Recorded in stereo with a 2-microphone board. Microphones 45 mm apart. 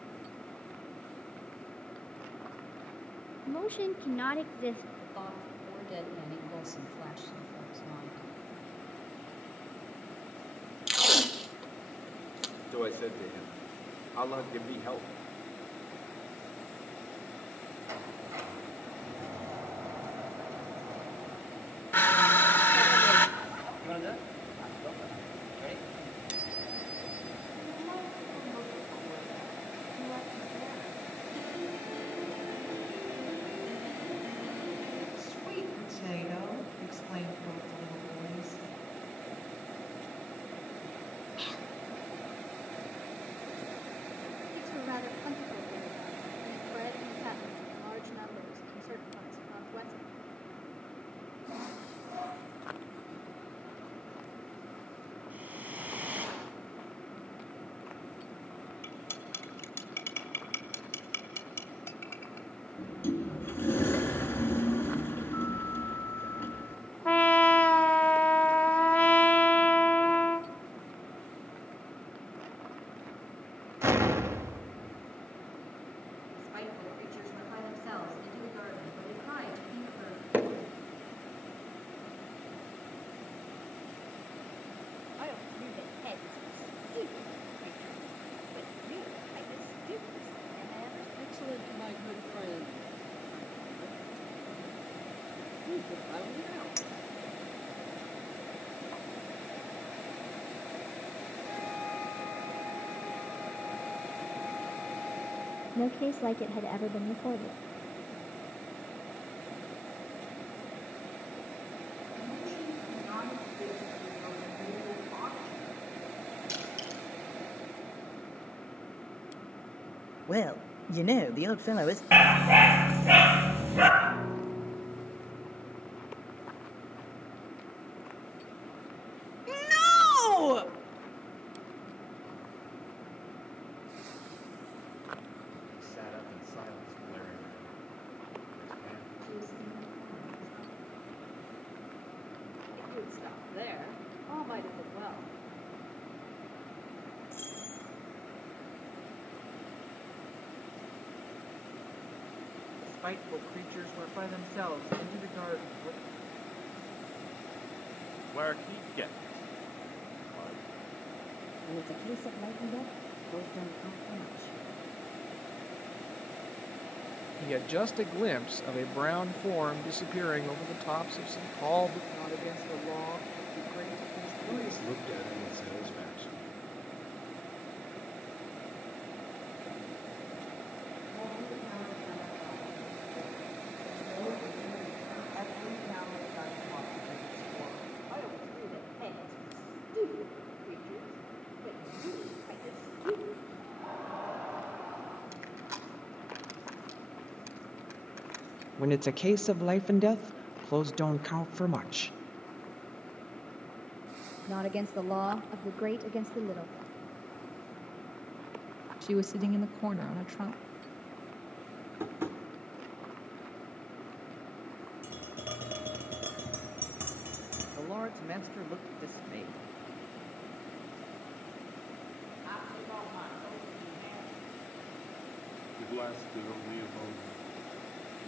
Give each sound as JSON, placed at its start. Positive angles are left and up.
{"t": 3.5, "sound": "a woman speaking", "side_deg": 35, "distance_m": 0.6}
{"t": 5.0, "sound": "a woman speaking", "side_deg": -10, "distance_m": 4.5}
{"t": 10.9, "sound": "tape being pulled", "side_deg": -5, "distance_m": 1.3}
{"t": 12.7, "sound": "a man speaking", "side_deg": 40, "distance_m": 2.5}
{"t": 17.9, "sound": "a sliding door", "side_deg": -80, "distance_m": 5.0}
{"t": 21.9, "sound": "crushing", "side_deg": 40, "distance_m": 1.7}
{"t": 23.4, "sound": "a bicycle bell", "side_deg": -25, "distance_m": 3.5}
{"t": 27.6, "sound": "a woman speaking", "side_deg": -60, "distance_m": 5.5}
{"t": 31.4, "sound": "a piano", "side_deg": -60, "distance_m": 3.0}
{"t": 35.2, "sound": "a woman speaking", "side_deg": -10, "distance_m": 7.5}
{"t": 41.4, "sound": "whispering", "side_deg": -5, "distance_m": 0.7}
{"t": 44.5, "sound": "a woman speaking", "side_deg": -70, "distance_m": 2.5}
{"t": 51.4, "sound": "sawing", "side_deg": -85, "distance_m": 7.5}
{"t": 55.3, "sound": "a whoosh", "side_deg": -40, "distance_m": 9.5}
{"t": 58.8, "sound": "cutlery clinking", "side_deg": 50, "distance_m": 2.5}
{"t": 62.8, "sound": "a sliding door", "side_deg": 45, "distance_m": 3.0}
{"t": 67.0, "sound": "a trumpet", "side_deg": 30, "distance_m": 1.0}
{"t": 73.8, "sound": "an explosion", "side_deg": -65, "distance_m": 1.0}
{"t": 76.3, "sound": "a woman speaking", "side_deg": -85, "distance_m": 8.5}
{"t": 80.3, "sound": "hammering", "side_deg": -40, "distance_m": 3.5}
{"t": 85.2, "sound": "a woman speaking", "side_deg": -40, "distance_m": 1.3}
{"t": 91.2, "sound": "a woman speaking", "side_deg": -15, "distance_m": 1.8}
{"t": 96.8, "sound": "a clink", "side_deg": 85, "distance_m": 1.8}
{"t": 101.4, "sound": "a flute", "side_deg": -50, "distance_m": 6.5}
{"t": 105.8, "sound": "a woman speaking", "side_deg": 40, "distance_m": 0.7}
{"t": 112.2, "sound": "a woman speaking", "side_deg": -85, "distance_m": 8.5}
{"t": 116.5, "sound": "crushing", "side_deg": -80, "distance_m": 7.0}
{"t": 120.3, "sound": "a man speaking", "side_deg": 60, "distance_m": 0.7}
{"t": 122.1, "sound": "a dog barking", "side_deg": -50, "distance_m": 4.5}
{"t": 124.0, "sound": "a piano", "side_deg": -35, "distance_m": 8.0}
{"t": 129.5, "sound": "a shout", "side_deg": 5, "distance_m": 1.0}
{"t": 135.7, "sound": "a man speaking", "side_deg": 10, "distance_m": 4.5}
{"t": 139.2, "sound": "a woman speaking", "side_deg": -85, "distance_m": 9.5}
{"t": 142.8, "sound": "a woman speaking", "side_deg": -50, "distance_m": 3.0}
{"t": 147.3, "sound": "keys jangling", "side_deg": 50, "distance_m": 7.0}
{"t": 152.8, "sound": "a woman speaking", "side_deg": -50, "distance_m": 1.5}
{"t": 154.9, "sound": "a snare drum", "side_deg": -40, "distance_m": 1.1}
{"t": 158.3, "sound": "a man speaking", "side_deg": 55, "distance_m": 0.7}
{"t": 161.7, "sound": "a woman speaking", "side_deg": 60, "distance_m": 1.3}
{"t": 167.4, "sound": "a man speaking", "side_deg": 25, "distance_m": 0.6}
{"t": 172.1, "sound": "a woman speaking", "side_deg": 50, "distance_m": 1.5}
{"t": 174.5, "sound": "a man speaking", "side_deg": 25, "distance_m": 1.7}
{"t": 181.1, "sound": "a woman speaking", "side_deg": -65, "distance_m": 9.5}
{"t": 185.3, "sound": "a woman speaking", "side_deg": -55, "distance_m": 6.5}
{"t": 188.1, "sound": "a woman speaking", "side_deg": -50, "distance_m": 3.0}
{"t": 193.6, "sound": "laughter", "side_deg": -50, "distance_m": 10.0}
{"t": 195.3, "sound": "crushing", "side_deg": -75, "distance_m": 3.5}
{"t": 198.8, "sound": "a woman speaking", "side_deg": 10, "distance_m": 0.7}
{"t": 204.5, "sound": "a woman speaking", "side_deg": -25, "distance_m": 0.7}
{"t": 209.0, "sound": "a woman speaking", "side_deg": -5, "distance_m": 1.0}
{"t": 212.0, "sound": "tapping", "side_deg": -60, "distance_m": 3.0}
{"t": 215.0, "sound": "tapping", "side_deg": -55, "distance_m": 3.5}
{"t": 217.8, "sound": "a man speaking", "side_deg": -40, "distance_m": 0.8}
{"t": 222.4, "sound": "a woman speaking", "side_deg": -80, "distance_m": 6.0}
{"t": 225.8, "sound": "a man speaking", "side_deg": 50, "distance_m": 2.0}